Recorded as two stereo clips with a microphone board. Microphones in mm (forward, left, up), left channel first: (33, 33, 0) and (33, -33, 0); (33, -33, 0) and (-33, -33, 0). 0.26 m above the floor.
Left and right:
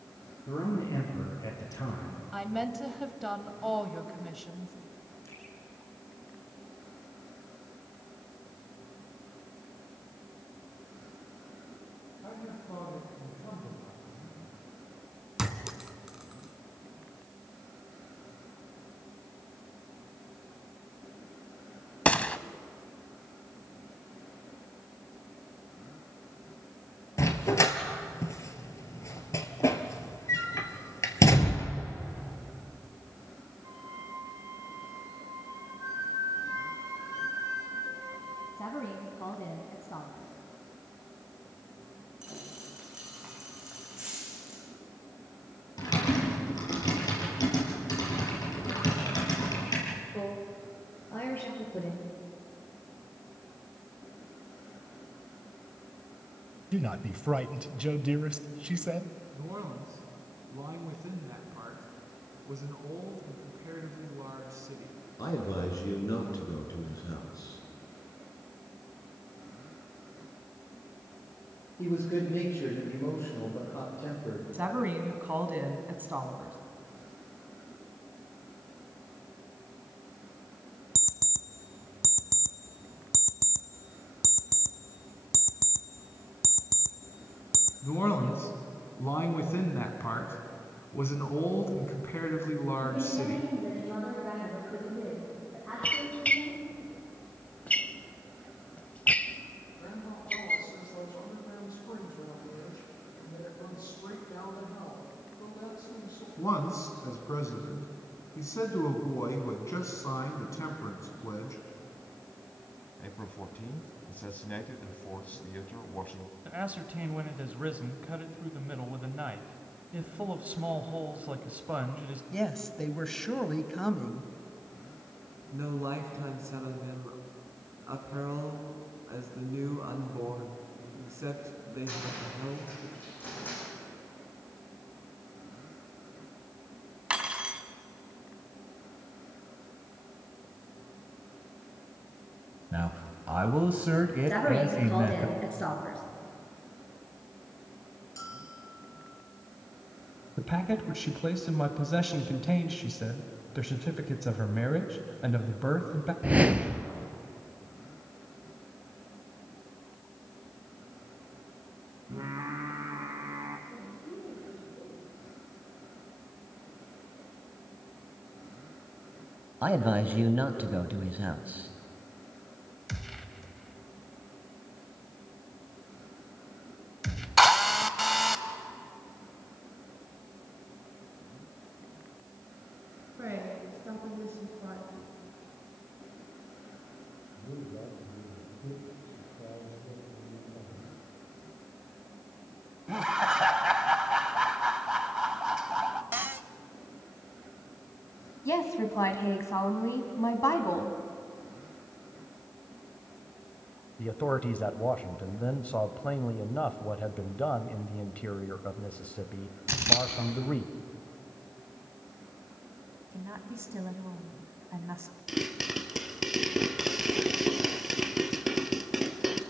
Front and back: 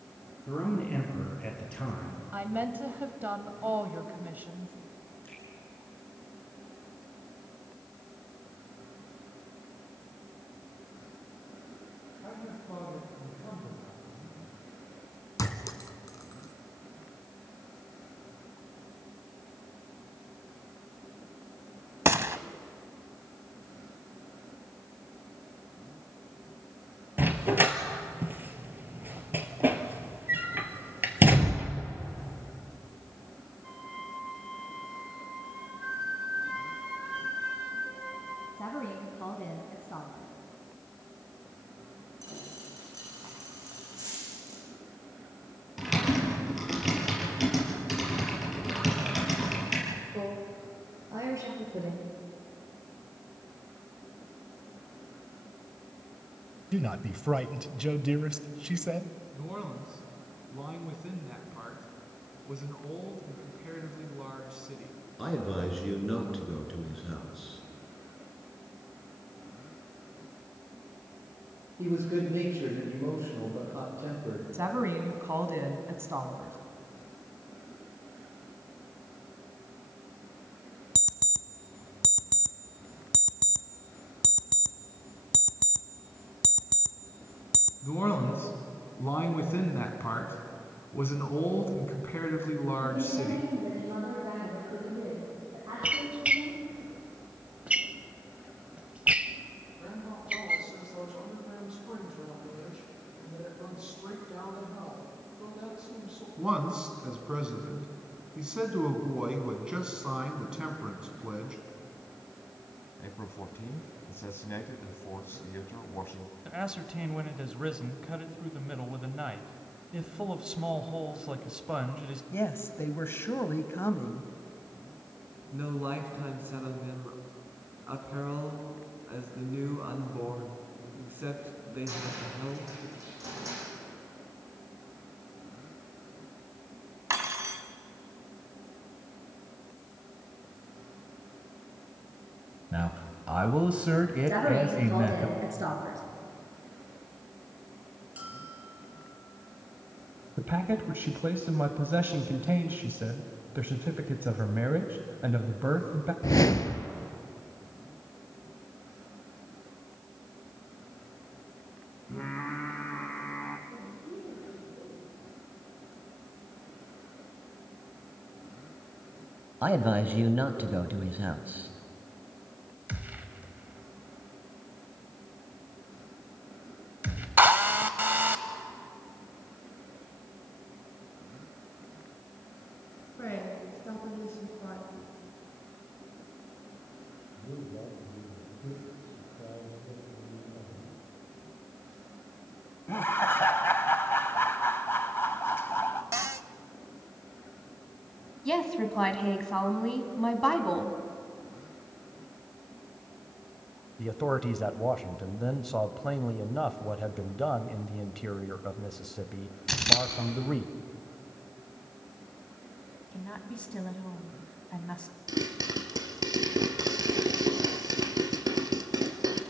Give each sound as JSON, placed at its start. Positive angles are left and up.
{"t": 0.5, "sound": "a man speaking", "azimuth_deg": 75, "distance_m": 5.0}
{"t": 2.3, "sound": "a woman speaking", "azimuth_deg": 180, "distance_m": 1.4}
{"t": 5.2, "sound": "a finger snap", "azimuth_deg": 60, "distance_m": 9.5}
{"t": 12.2, "sound": "a man speaking", "azimuth_deg": 65, "distance_m": 5.0}
{"t": 15.4, "sound": "a clink", "azimuth_deg": -10, "distance_m": 1.5}
{"t": 22.1, "sound": "a gunshot", "azimuth_deg": 150, "distance_m": 0.6}
{"t": 27.2, "sound": "a dog barking", "azimuth_deg": 125, "distance_m": 1.3}
{"t": 33.6, "sound": "a flute", "azimuth_deg": -100, "distance_m": 4.0}
{"t": 38.6, "sound": "a woman speaking", "azimuth_deg": 60, "distance_m": 1.8}
{"t": 42.2, "sound": "a dropped coin", "azimuth_deg": -170, "distance_m": 7.0}
{"t": 45.8, "sound": "typing on a keyboard", "azimuth_deg": 90, "distance_m": 5.5}
{"t": 50.1, "sound": "a woman speaking", "azimuth_deg": 145, "distance_m": 5.5}
{"t": 56.7, "sound": "a man speaking", "azimuth_deg": -125, "distance_m": 0.9}
{"t": 59.3, "sound": "a man speaking", "azimuth_deg": -100, "distance_m": 3.0}
{"t": 65.2, "sound": "a man speaking", "azimuth_deg": 90, "distance_m": 4.0}
{"t": 71.8, "sound": "a man speaking", "azimuth_deg": 135, "distance_m": 7.5}
{"t": 74.5, "sound": "a woman speaking", "azimuth_deg": -145, "distance_m": 2.0}
{"t": 81.0, "sound": "an alarm clock", "azimuth_deg": -75, "distance_m": 0.6}
{"t": 87.8, "sound": "a man speaking", "azimuth_deg": 45, "distance_m": 2.5}
{"t": 92.8, "sound": "a woman speaking", "azimuth_deg": 175, "distance_m": 9.0}
{"t": 95.8, "sound": "a squeak", "azimuth_deg": 130, "distance_m": 0.5}
{"t": 99.8, "sound": "a woman speaking", "azimuth_deg": 110, "distance_m": 9.5}
{"t": 106.4, "sound": "a man speaking", "azimuth_deg": 110, "distance_m": 3.0}
{"t": 113.0, "sound": "a man speaking", "azimuth_deg": 35, "distance_m": 1.6}
{"t": 116.5, "sound": "a man speaking", "azimuth_deg": -120, "distance_m": 1.4}
{"t": 122.3, "sound": "a woman speaking", "azimuth_deg": 10, "distance_m": 1.3}
{"t": 125.5, "sound": "a man speaking", "azimuth_deg": -125, "distance_m": 3.0}
{"t": 131.9, "sound": "a cupboard door", "azimuth_deg": 150, "distance_m": 8.5}
{"t": 137.1, "sound": "cutlery clinking", "azimuth_deg": -160, "distance_m": 1.3}
{"t": 142.7, "sound": "a man speaking", "azimuth_deg": -125, "distance_m": 1.1}
{"t": 144.3, "sound": "a woman speaking", "azimuth_deg": 160, "distance_m": 4.0}
{"t": 148.2, "sound": "a bell", "azimuth_deg": 115, "distance_m": 2.5}
{"t": 150.4, "sound": "a man speaking", "azimuth_deg": 180, "distance_m": 1.2}
{"t": 156.2, "sound": "a whoosh", "azimuth_deg": -25, "distance_m": 0.8}
{"t": 162.1, "sound": "singing", "azimuth_deg": -80, "distance_m": 3.0}
{"t": 163.7, "sound": "a woman speaking", "azimuth_deg": 130, "distance_m": 8.5}
{"t": 169.6, "sound": "a man speaking", "azimuth_deg": -135, "distance_m": 1.1}
{"t": 172.9, "sound": "a gunshot", "azimuth_deg": 170, "distance_m": 1.2}
{"t": 177.4, "sound": "a drill", "azimuth_deg": 180, "distance_m": 0.8}
{"t": 183.2, "sound": "a woman speaking", "azimuth_deg": -50, "distance_m": 4.0}
{"t": 187.3, "sound": "a man speaking", "azimuth_deg": 50, "distance_m": 6.5}
{"t": 192.9, "sound": "laughter", "azimuth_deg": -20, "distance_m": 1.2}
{"t": 196.1, "sound": "a cupboard door", "azimuth_deg": -140, "distance_m": 0.5}
{"t": 198.4, "sound": "a woman speaking", "azimuth_deg": 80, "distance_m": 2.0}
{"t": 204.0, "sound": "a man speaking", "azimuth_deg": 80, "distance_m": 0.9}
{"t": 209.7, "sound": "scissors", "azimuth_deg": -80, "distance_m": 1.7}
{"t": 213.1, "sound": "a woman speaking", "azimuth_deg": -65, "distance_m": 1.9}
{"t": 215.3, "sound": "a pop", "azimuth_deg": -175, "distance_m": 1.3}